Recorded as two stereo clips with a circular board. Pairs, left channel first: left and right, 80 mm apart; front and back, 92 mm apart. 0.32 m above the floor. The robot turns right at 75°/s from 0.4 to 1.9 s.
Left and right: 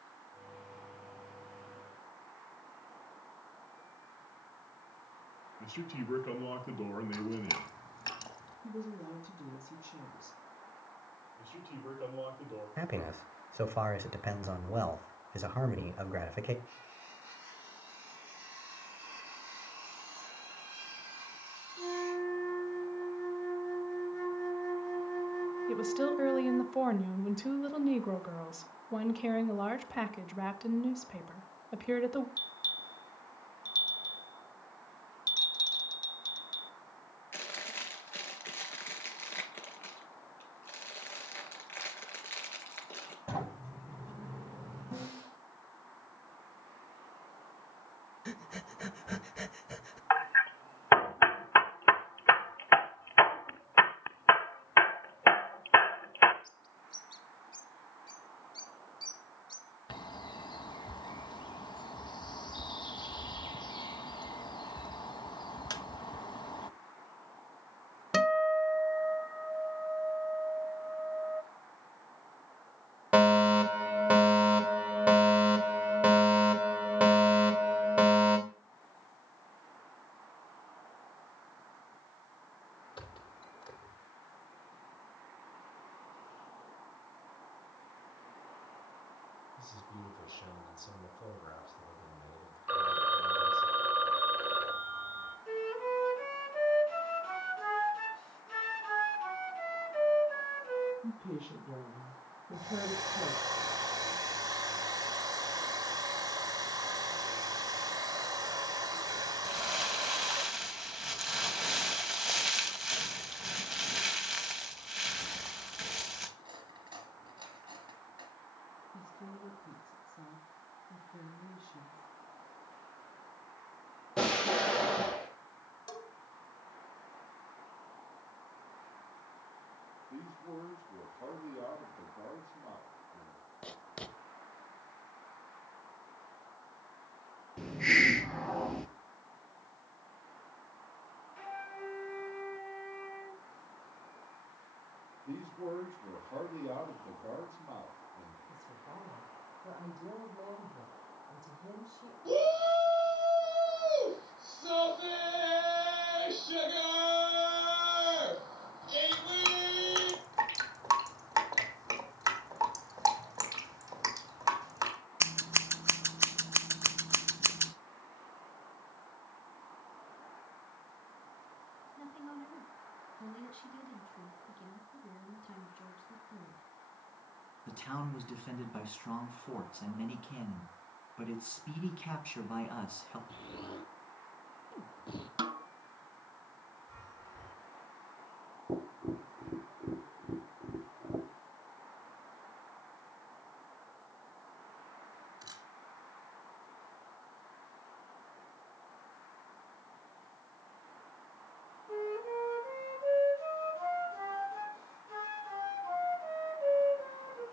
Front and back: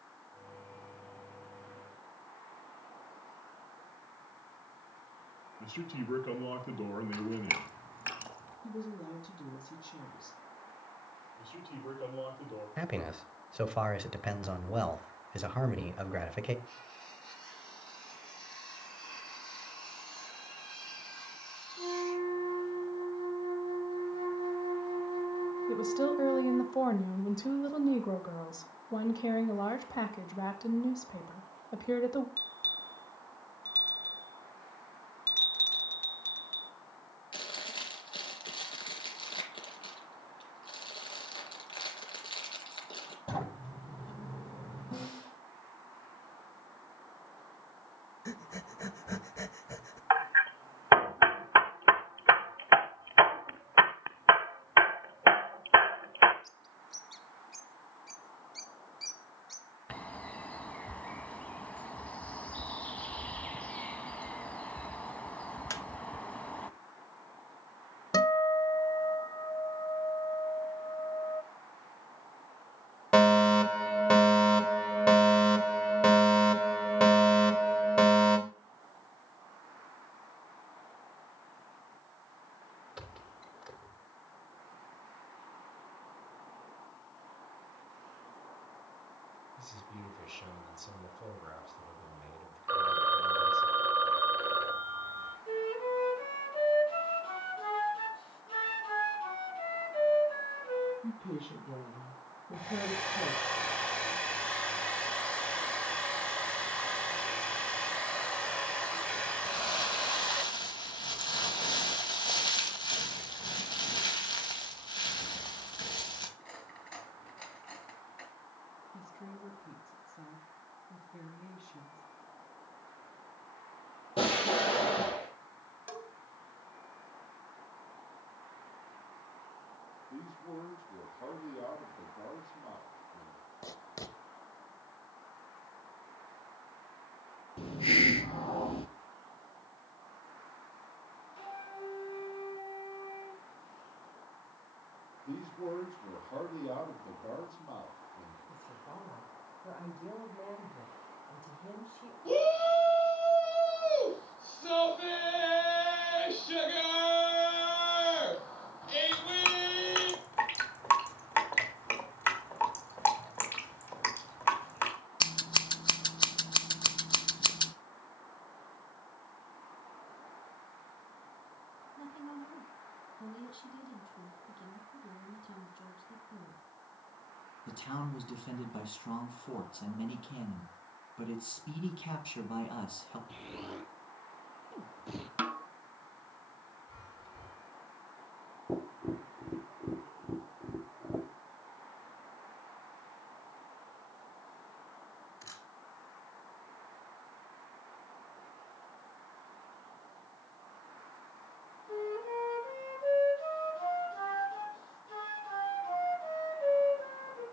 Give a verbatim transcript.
Mister T-Brick unlocked the door and they went in. He was allowed to do as he chose. Mister T-Brick unlocked the door. Happiness, so far as it depends on wealth, is a harmony of gratification. It was still early in the forenoon when two little Negro girls, one carrying a large package wrapped in a newspaper, appeared at the... This is beautifully shown in some of the photographs that have been made. Be patient, darling. Prepare to cut. History repeats itself with variations. These words were hardly out of the guard's mouth when... These words were hardly out of the guard's mouth when... Mister Fowler, her ideal of manhood, and to him she... Woo! Selfish sugar! Eight weeks! Nothing on earth. Only what she did in truth beginning of the war in the time of George the Third. The town was defended by strong forts and many cannon, but its speedy capture by us helped.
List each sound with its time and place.
5.6 s a man speaking: 45° left, 3.5 m
7.1 s dripping: 110° left, 3 m
8.6 s a woman speaking: 30° right, 6 m
11.4 s a man speaking: 25° right, 9 m
12.8 s a man speaking: 110° right, 1.2 m
16.6 s cutlery clinking: 25° right, 8.5 m
21.8 s a flute: 35° left, 5.5 m
25.7 s a woman speaking: straight ahead, 1.9 m
32.4 s a bell: 65° left, 0.7 m
37.3 s chewing: 30° left, 2.5 m
43.3 s a sliding door: 30° right, 9.5 m
44.9 s a snare drum: 30° right, 8.5 m
48.2 s breathing: 10° left, 0.7 m
50.1 s hammering: 135° left, 0.8 m
56.4 s a bird: 90° left, 1.9 m
59.9 s a bird: 75° left, 0.7 m
65.7 s a squeak: 55° left, 0.9 m
68.1 s a guitar: 5° right, 0.9 m
73.1 s a fire alarm: 60° right, 2.5 m
83.0 s a squeak: 95° left, 3 m
89.6 s a man speaking: 90° left, 3 m
92.7 s a phone ringing: 140° right, 1.1 m
95.5 s a flute: 10° left, 4 m
101.0 s a woman speaking: 15° right, 5 m
102.5 s a hair dryer: 75° right, 2 m
109.5 s crumpling: 5° right, 2 m
116.4 s cutlery clinking: 80° right, 2.5 m
118.9 s a woman speaking: 65° left, 2.5 m
124.2 s an explosion: 10° left, 5.5 m
125.9 s a bell: 110° left, 2.5 m
130.1 s a man speaking: 35° right, 7.5 m
133.6 s writing: 20° left, 0.8 m
137.6 s a hiss: 5° left, 1.2 m
141.4 s a flute: 15° left, 2 m
145.3 s a man speaking: 30° right, 6 m
148.5 s a woman speaking: 70° right, 2.0 m
152.2 s a shout: 75° right, 3 m
159.1 s dripping: 65° right, 2.5 m
165.2 s scissors: 30° right, 0.6 m
172.0 s a woman speaking: 15° left, 3 m
177.7 s a man speaking: 15° left, 3.5 m
183.3 s an explosion: 90° left, 1.5 m
185.4 s a snare drum: 105° right, 0.5 m
186.9 s a chime: 35° left, 7 m
188.7 s tapping: 85° right, 1.2 m
195.4 s a camera shutter: 55° right, 1.8 m
201.9 s a flute: 35° right, 8 m